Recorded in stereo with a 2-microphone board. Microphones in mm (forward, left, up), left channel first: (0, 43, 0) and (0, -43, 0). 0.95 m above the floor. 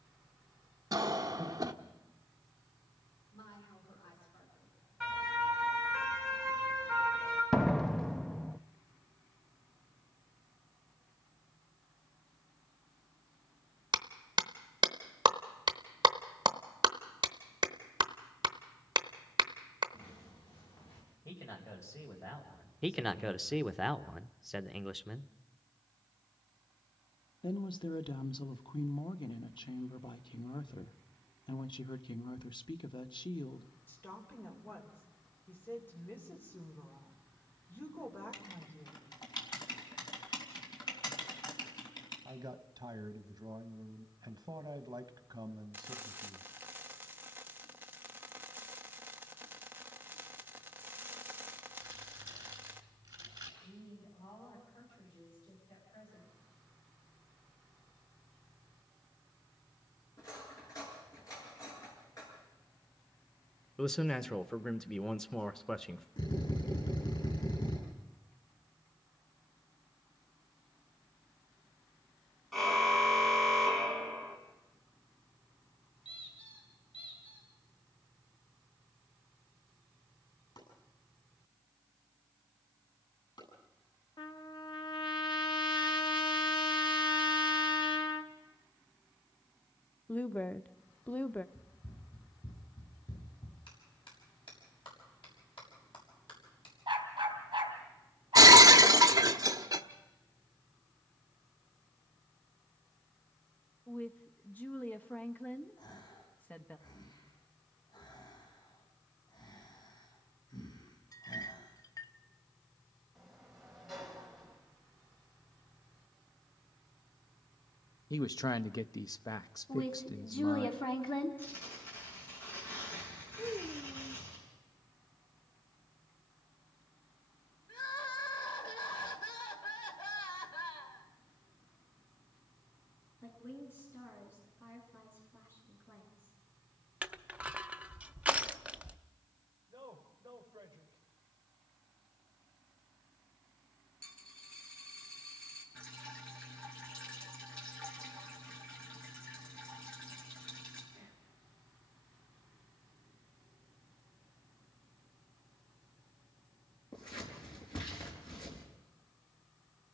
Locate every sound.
0.9 s a cough: 45° right (ahead or behind), 1.3 m
3.3 s a woman speaking: 90° left, 8.5 m
5.0 s a siren: centre (ahead or behind), 7 m; by 7.4 s 10° left (ahead or behind), 6 m
7.5 s a door slam: 5° left (ahead or behind), 0.5 m
13.9 s a clap: 60° right (ahead or behind), 0.9 m
19.9 s footsteps: 80° left, 8 m
21.2 s a man speaking: 35° left (ahead or behind), 4 m
22.8 s a man speaking: centre (ahead or behind), 0.6 m
27.4 s a woman speaking: 65° left (ahead or behind), 0.8 m
33.9 s a woman speaking: 20° left (ahead or behind), 4 m
38.3 s writing: 55° left (ahead or behind), 3 m
42.2 s a man speaking: 50° right (ahead or behind), 1.2 m
45.7 s frying: 25° right (ahead or behind), 0.9 m
51.8 s crumpling: 40° right (ahead or behind), 5 m
53.6 s a woman speaking: 85° left, 6.5 m
60.2 s cutlery clinking: 45° left (ahead or behind), 7.5 m
63.8 s a man speaking: 5° left (ahead or behind), 0.5 m
66.2 s a drill: 70° left (ahead or behind), 8 m
72.5 s a car horn: centre (ahead or behind), 3 m
76.0 s a squeak: 85° left, 5 m
80.5 s chopping: 70° left (ahead or behind), 8.5 m
84.2 s a trumpet: 60° left (ahead or behind), 1.4 m
90.1 s a woman speaking: 20° left (ahead or behind), 0.6 m
91.5 s running footsteps: 75° left (ahead or behind), 6 m; by 93.6 s 60° left (ahead or behind), 7 m
93.7 s a clap: 75° left (ahead or behind), 6.5 m
96.9 s a dog barking: 60° right (ahead or behind), 3.5 m
98.3 s breaking glass: 45° right (ahead or behind), 0.9 m
103.9 s a woman speaking: 20° left (ahead or behind), 0.9 m
105.8 s a gasp: 60° left (ahead or behind), 6.5 m
111.1 s a clink: 40° left (ahead or behind), 0.8 m
113.2 s a sliding door: centre (ahead or behind), 3 m
118.1 s a man speaking: 45° left (ahead or behind), 0.6 m
119.7 s a woman speaking: 75° left (ahead or behind), 3 m
121.4 s tearing paper: 20° left (ahead or behind), 6 m
123.4 s a child speaking: 5° right (ahead or behind), 0.6 m
127.7 s crying: 60° left (ahead or behind), 1.9 m
133.2 s a woman speaking: 25° left (ahead or behind), 9.5 m
137.0 s crushing: 15° right (ahead or behind), 0.6 m
139.7 s a man speaking: 50° right (ahead or behind), 3.5 m
144.0 s a dropped coin: 10° left (ahead or behind), 3 m
145.8 s dripping: 10° left (ahead or behind), 6 m
150.9 s whispering: 20° right (ahead or behind), 3.5 m
156.9 s scissors: 65° left (ahead or behind), 5 m